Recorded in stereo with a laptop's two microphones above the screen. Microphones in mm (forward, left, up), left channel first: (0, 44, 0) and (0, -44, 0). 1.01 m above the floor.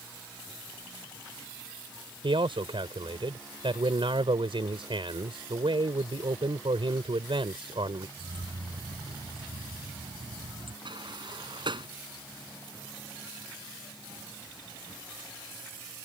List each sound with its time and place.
2.2 s a man speaking: 80° right
8.2 s keys jangling: 80° right
10.8 s a sliding door: 65° right (ahead or behind)